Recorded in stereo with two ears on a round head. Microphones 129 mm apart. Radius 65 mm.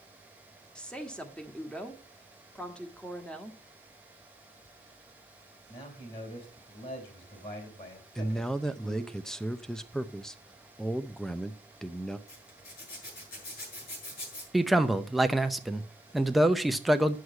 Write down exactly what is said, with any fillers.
Say something, Udo, prompted Coronel. Now he noticed that the ledge was divided by a... And now that lake had served his purpose, old Grammont did not... She trembled like an aspen, and though she struggled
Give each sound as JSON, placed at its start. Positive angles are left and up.
{"t": 0.8, "sound": "a woman speaking", "side_deg": 5, "distance_m": 1.5}
{"t": 5.7, "sound": "a man speaking", "side_deg": 40, "distance_m": 4.5}
{"t": 8.2, "sound": "a man speaking", "side_deg": 5, "distance_m": 0.6}
{"t": 12.3, "sound": "a zipper", "side_deg": 75, "distance_m": 7.5}
{"t": 14.5, "sound": "a man speaking", "side_deg": 0, "distance_m": 0.7}